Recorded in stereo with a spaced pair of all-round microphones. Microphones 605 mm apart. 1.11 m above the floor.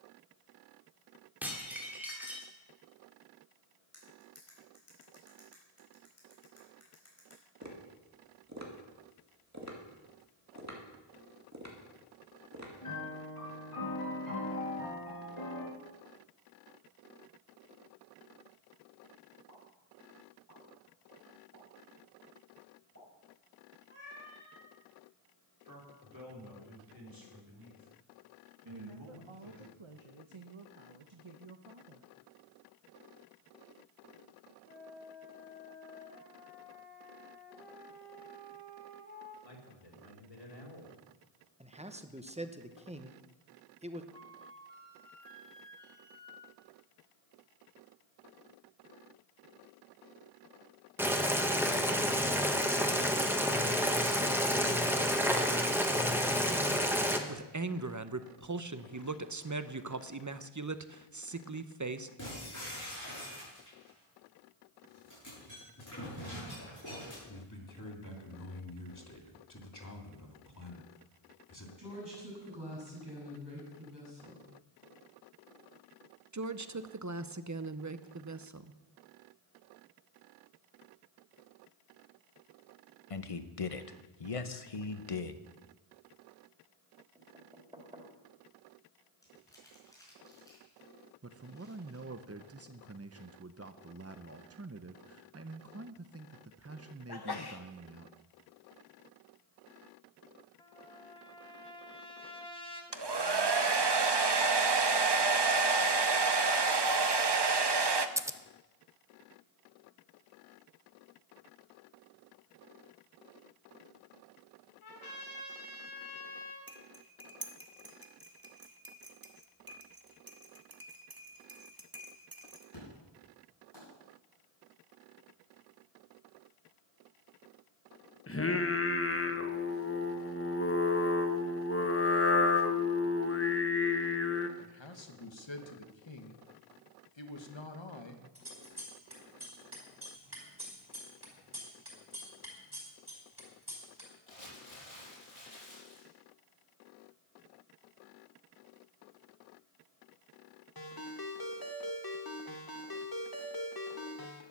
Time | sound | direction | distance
1.4 | dishes clattering | 5° right (ahead or behind) | 2.5 m
3.9 | cutlery clinking | 25° left (ahead or behind) | 4 m
7.6 | tapping | 30° right (ahead or behind) | 2 m
12.8 | a piano | 65° left (ahead or behind) | 5 m
19.5 | a pop | 35° right (ahead or behind) | 5.5 m
23.9 | a cat meowing | 20° left (ahead or behind) | 7 m
25.6 | a man speaking | 35° right (ahead or behind) | 4 m
28.6 | a woman speaking | 65° right (ahead or behind) | 1.0 m
34.6 | a flute | 15° left (ahead or behind) | 3.5 m
39.4 | a man speaking | 75° left (ahead or behind) | 3 m
41.6 | a man speaking | 10° right (ahead or behind) | 0.8 m
44.1 | a flute | 75° right (ahead or behind) | 2 m
51.0 | boiling | 5° right (ahead or behind) | 1.1 m
57.3 | a man speaking | 35° right (ahead or behind) | 0.7 m
62.2 | breaking glass | 30° left (ahead or behind) | 8.5 m
67.3 | a man speaking | 35° left (ahead or behind) | 2.5 m
71.8 | a woman speaking | 45° right (ahead or behind) | 7 m
76.3 | a woman speaking | 30° right (ahead or behind) | 0.6 m
83.1 | a man speaking | 70° left (ahead or behind) | 1.0 m
87.2 | knocking | 10° right (ahead or behind) | 2 m
89.2 | crumpling | 5° left (ahead or behind) | 5 m
91.2 | a man speaking | 25° right (ahead or behind) | 0.5 m
97.1 | a sneeze | 45° left (ahead or behind) | 0.7 m
100.6 | a trumpet | 10° left (ahead or behind) | 2 m
102.9 | a hair dryer | 45° right (ahead or behind) | 0.7 m
108.2 | scissors | 5° right (ahead or behind) | 0.5 m
114.8 | a trumpet | 55° left (ahead or behind) | 3.5 m
116.7 | cutlery clinking | 35° right (ahead or behind) | 1.1 m
122.7 | an explosion | 45° left (ahead or behind) | 8 m
128.3 | singing | 25° left (ahead or behind) | 0.8 m
134.6 | a man speaking | 50° left (ahead or behind) | 1.2 m
138.3 | scissors | 60° right (ahead or behind) | 4.5 m
144.3 | crumpling | 80° left | 6.5 m
150.8 | a ringtone | 40° left (ahead or behind) | 1.4 m